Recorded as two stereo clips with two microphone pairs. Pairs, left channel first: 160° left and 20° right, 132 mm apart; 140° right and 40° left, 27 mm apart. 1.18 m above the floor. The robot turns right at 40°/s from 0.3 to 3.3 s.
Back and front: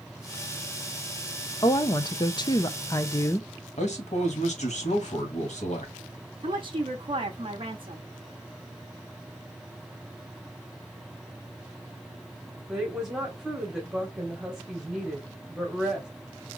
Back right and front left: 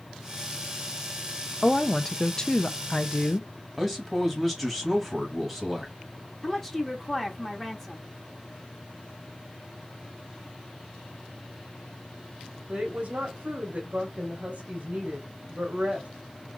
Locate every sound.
1.6 s a woman speaking: 145° left, 0.5 m; by 3.5 s 150° right, 0.5 m
3.8 s a man speaking: 130° left, 1.7 m
6.4 s a woman speaking: 65° right, 0.9 m
12.7 s a woman speaking: 65° left, 1.3 m